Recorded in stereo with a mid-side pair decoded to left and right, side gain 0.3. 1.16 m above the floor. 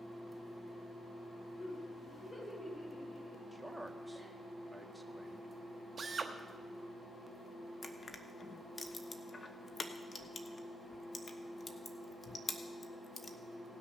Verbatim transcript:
Sharks, I exclaimed.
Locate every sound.
1.6 s laughter: 40° left, 4.5 m; by 4.3 s 30° left, 6 m
3.5 s a man speaking: 5° right, 1.7 m
6.0 s a drill: 45° right, 1.1 m
7.8 s crushing: 45° left, 1.1 m